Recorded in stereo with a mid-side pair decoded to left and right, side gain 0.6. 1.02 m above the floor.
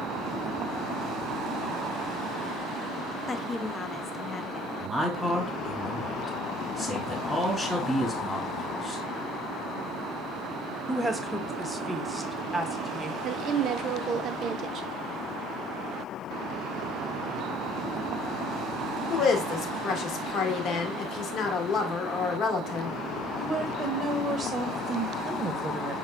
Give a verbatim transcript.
But he be honest and have it. My part in the world, save that all shall be as God wills. Who has cooked this feast? Asked he. An immeasurable advantage. Who is this precious party, then, if he's not a lover or a relative? Who would have been no worse off than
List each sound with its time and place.
3.3 s a woman speaking: 25° left, 0.7 m
4.8 s a man speaking: 5° left, 1.4 m
10.9 s a woman speaking: 10° right, 0.8 m
13.2 s a woman speaking: 50° right, 0.6 m
19.1 s a woman speaking: 50° left, 1.0 m
23.4 s a woman speaking: 35° right, 0.8 m